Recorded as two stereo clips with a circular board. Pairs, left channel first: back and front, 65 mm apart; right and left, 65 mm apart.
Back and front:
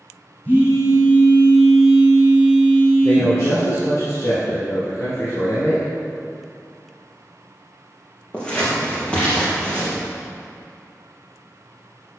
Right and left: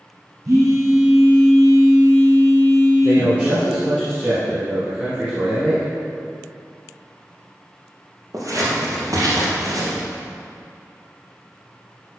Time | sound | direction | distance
0.5 | a phone buzzing | 120° left | 3 m
3.0 | a man speaking | 150° left | 3 m
8.3 | scissors | 105° left | 3 m